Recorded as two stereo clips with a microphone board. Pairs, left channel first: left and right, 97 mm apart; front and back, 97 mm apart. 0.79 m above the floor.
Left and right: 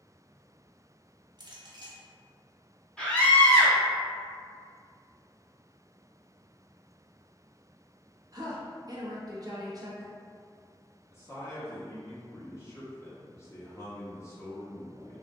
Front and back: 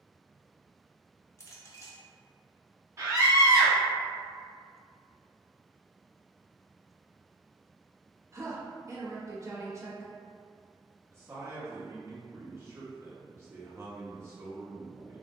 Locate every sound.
1.4 s a clink: 55° right, 0.6 m
3.0 s a scream: 160° left, 1.1 m
8.3 s a woman speaking: 130° right, 0.8 m
11.1 s a man speaking: 130° left, 1.0 m